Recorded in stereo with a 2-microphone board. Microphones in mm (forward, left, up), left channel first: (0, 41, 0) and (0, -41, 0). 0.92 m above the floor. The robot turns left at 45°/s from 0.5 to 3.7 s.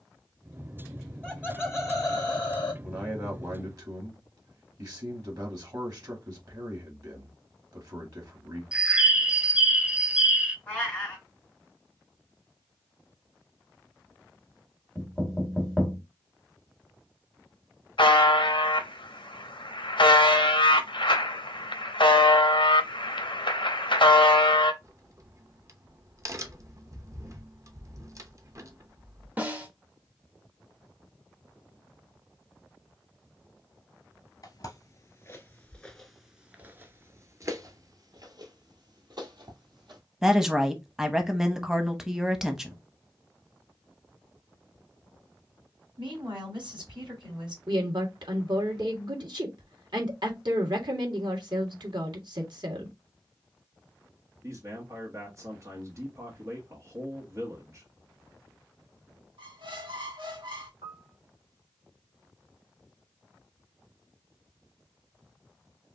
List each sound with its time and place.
1.0 s laughter: 145° right, 0.6 m; by 2.7 s 135° left, 0.6 m
2.8 s a man speaking: 15° right, 2.5 m; by 8.6 s 55° right, 2.5 m
8.7 s a bird: 15° right (ahead or behind), 0.7 m
10.7 s a cat meowing: 20° left (ahead or behind), 2 m
14.9 s knocking: 10° left (ahead or behind), 1.9 m
18.0 s a buzzer: 85° left, 0.7 m
24.8 s a crack: 40° right (ahead or behind), 0.7 m
29.4 s a snare drum: 20° right (ahead or behind), 1.1 m
34.4 s footsteps: 45° left (ahead or behind), 1.2 m; by 40.0 s 65° right (ahead or behind), 2.5 m
40.2 s a woman speaking: 5° right (ahead or behind), 0.7 m
46.0 s a woman speaking: 75° right (ahead or behind), 3.5 m
47.7 s a woman speaking: 65° right (ahead or behind), 1.6 m
54.4 s a man speaking: 40° right (ahead or behind), 1.2 m
59.4 s a squeak: 70° right (ahead or behind), 1.0 m
60.8 s a piano: 70° right (ahead or behind), 1.7 m